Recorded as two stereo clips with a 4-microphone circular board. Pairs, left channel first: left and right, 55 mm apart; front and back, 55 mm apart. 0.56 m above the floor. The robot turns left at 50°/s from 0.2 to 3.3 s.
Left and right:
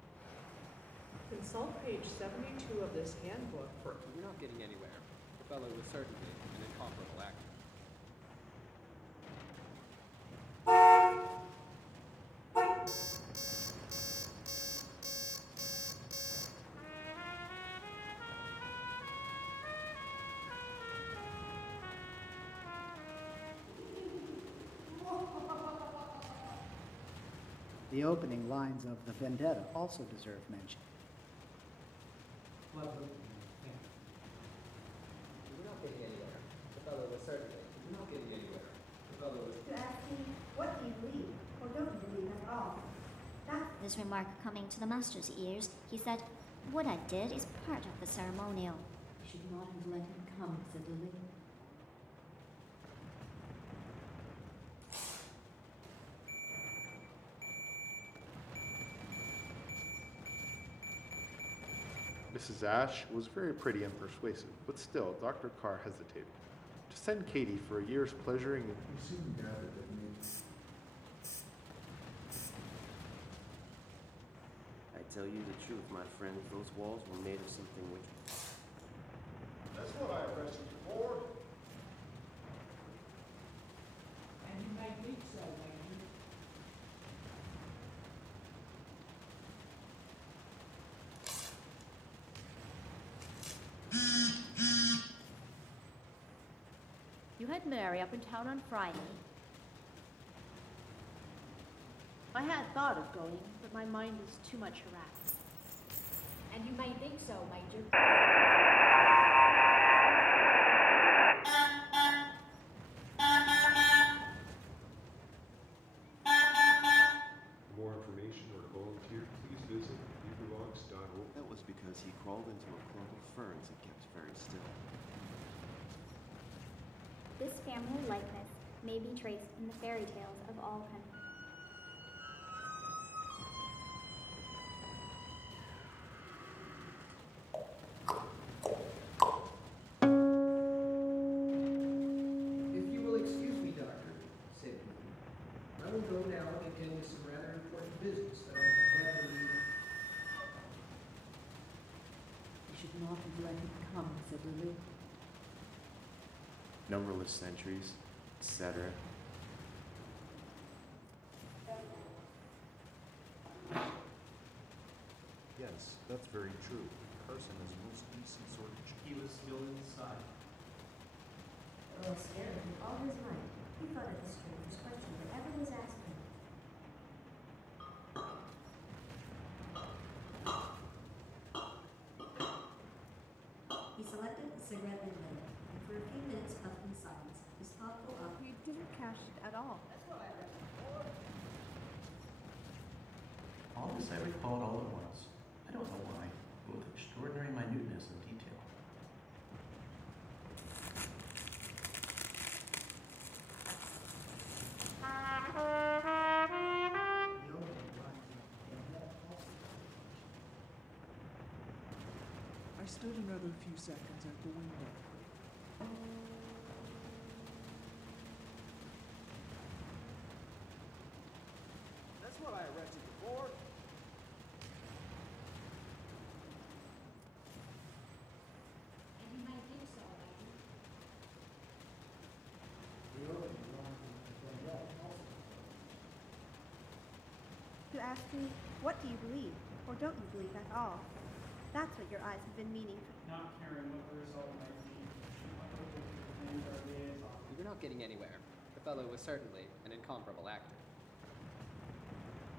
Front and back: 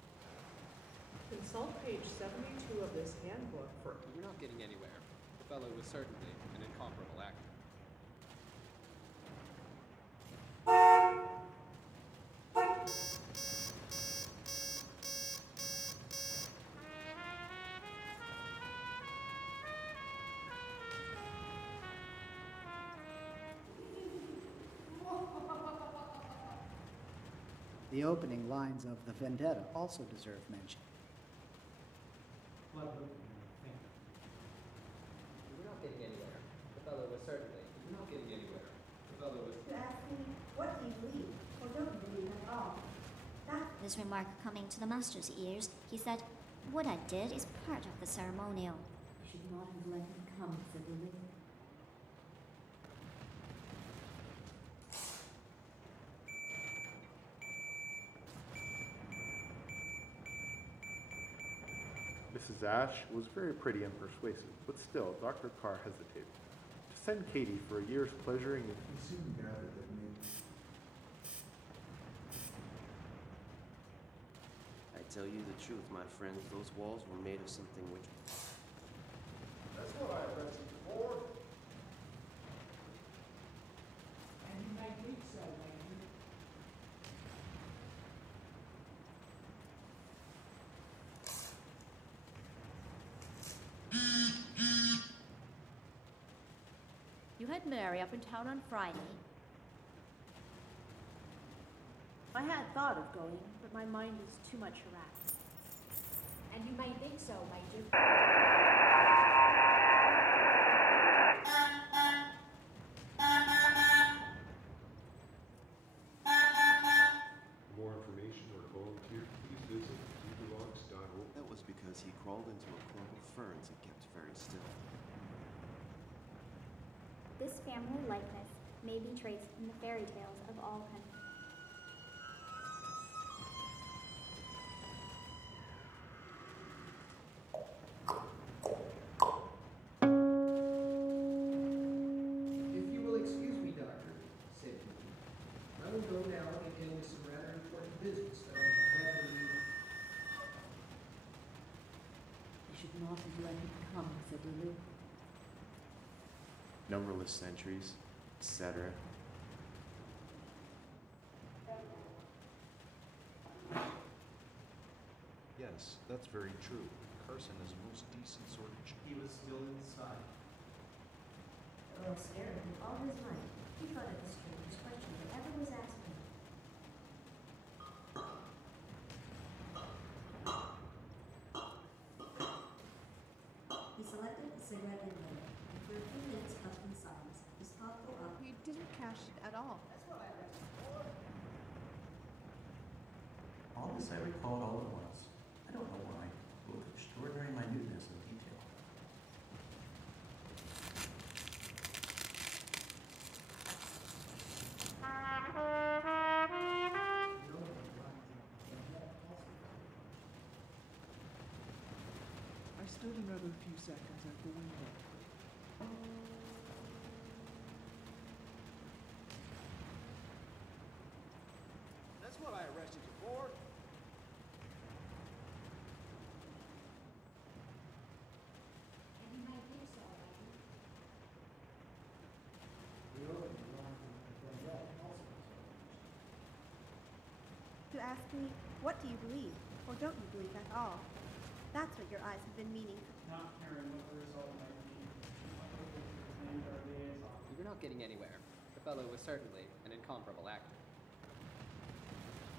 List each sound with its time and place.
1.3 s a woman speaking: 100° right, 2 m; by 4.0 s 160° left, 2 m
4.1 s a man speaking: 80° right, 0.8 m
10.7 s a car horn: 140° left, 9 m
12.9 s an alarm clock: 85° right, 1.0 m
16.8 s a trumpet: 70° left, 1.0 m
23.6 s laughter: 55° right, 5 m
27.9 s a man speaking: 105° left, 0.6 m
32.7 s a man speaking: 40° right, 5.5 m
35.5 s a man speaking: 70° left, 1.8 m
37.8 s a man speaking: 120° left, 5.5 m
39.7 s a woman speaking: 155° left, 3.5 m
43.8 s a woman speaking: 110° left, 0.8 m
49.2 s a woman speaking: 155° left, 1.5 m
54.8 s tearing paper: 40° right, 9 m
56.3 s a ringtone: 105° left, 2.5 m
62.3 s a man speaking: 5° right, 0.8 m
68.9 s a man speaking: 155° left, 8.5 m
70.2 s a hiss: 115° left, 1.0 m
74.9 s a man speaking: 90° right, 0.8 m
78.2 s tearing paper: straight ahead, 5.5 m
79.7 s a man speaking: 15° right, 3.5 m
84.4 s a woman speaking: 135° left, 7.5 m
91.2 s tearing paper: 10° right, 1.5 m
93.9 s a phone buzzing: 55° left, 1.8 m
97.4 s a woman speaking: 110° right, 0.7 m
98.9 s a microwave: 10° right, 9 m
102.3 s a woman speaking: 155° right, 1.1 m
105.2 s keys jangling: 85° right, 0.9 m
106.5 s a woman speaking: 35° left, 2 m
107.9 s a buzzer: 15° left, 0.8 m
111.4 s a car horn: 170° left, 5 m
117.7 s a man speaking: 40° right, 1.9 m
121.3 s a man speaking: 70° left, 1.0 m
127.4 s a woman speaking: 35° left, 1.2 m
131.1 s a squeak: 40° right, 1.3 m
137.5 s ticking: straight behind, 1.4 m
140.0 s a guitar: 160° left, 0.6 m
142.7 s a man speaking: 145° left, 7 m
148.5 s a flute: 135° left, 2.5 m
152.7 s a woman speaking: 130° right, 1.1 m
156.9 s a man speaking: 125° right, 0.9 m
161.7 s a drawer: 20° right, 9.5 m
165.6 s a man speaking: 105° right, 1.2 m
169.0 s a man speaking: 15° right, 4.5 m
171.9 s a woman speaking: 45° right, 3.5 m
177.8 s a clink: 155° left, 5.5 m
184.0 s a woman speaking: 10° left, 5 m
188.4 s a woman speaking: 95° left, 0.7 m
189.9 s a man speaking: 30° right, 3.5 m
193.8 s a man speaking: 25° right, 3 m
200.6 s a crack: 100° left, 0.6 m
205.0 s a trumpet: 55° right, 1.3 m
207.4 s a man speaking: straight behind, 7 m
212.8 s a woman speaking: 10° left, 0.6 m
215.8 s a guitar: 10° left, 5.5 m
222.2 s a man speaking: 75° left, 1.1 m
229.2 s a woman speaking: straight ahead, 6 m
233.1 s a man speaking: 130° left, 8.5 m
237.9 s a woman speaking: 60° left, 0.7 m
243.2 s a man speaking: 175° left, 4.5 m
247.5 s a man speaking: 145° right, 0.8 m